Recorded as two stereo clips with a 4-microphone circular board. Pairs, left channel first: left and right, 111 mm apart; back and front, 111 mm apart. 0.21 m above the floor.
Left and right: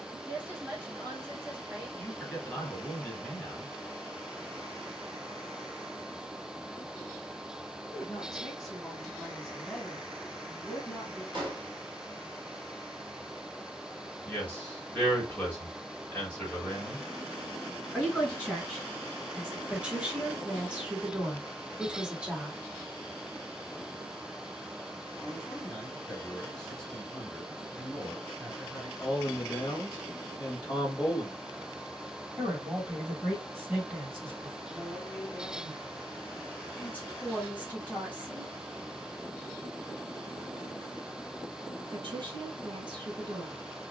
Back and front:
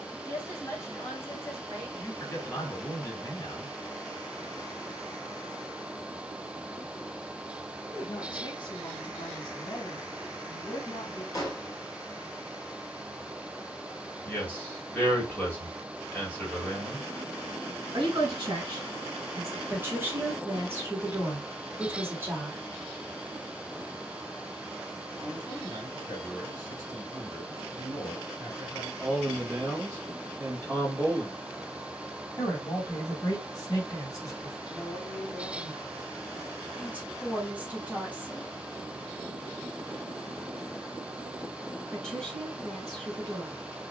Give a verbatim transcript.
Just as much nonsense as rape? You forget that I'm a wounded man. It would not take so long to find his leg. It would not be... Yes, very pleasant, answered Elena. Are you going to church? Asked Petruchio glanced through the door, which was ajar. On the twenty-ninth of February, sixteen hundred, New York, after having All in the Downs and Tom Bowling. I heard Walter is a great snake dancer. And poor Mister Darcy. Petruchio glanced through the door,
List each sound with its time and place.
0.2 s a woman speaking: 150° right, 1.2 m; by 1.9 s 120° right, 1.9 m
2.0 s a man speaking: 155° left, 1.0 m
7.9 s a woman speaking: straight behind, 1.3 m
11.3 s an explosion: 125° right, 1.1 m
14.2 s a man speaking: 135° left, 1.4 m
17.9 s a woman speaking: 5° right, 1.4 m
19.7 s a woman speaking: 25° right, 1.0 m
25.2 s a man speaking: 10° left, 1.8 m
29.0 s a man speaking: 60° left, 1.1 m
32.4 s a man speaking: 155° right, 1.9 m
34.7 s a woman speaking: 175° right, 1.7 m
36.8 s a woman speaking: 45° left, 1.0 m
41.9 s a woman speaking: 100° right, 1.4 m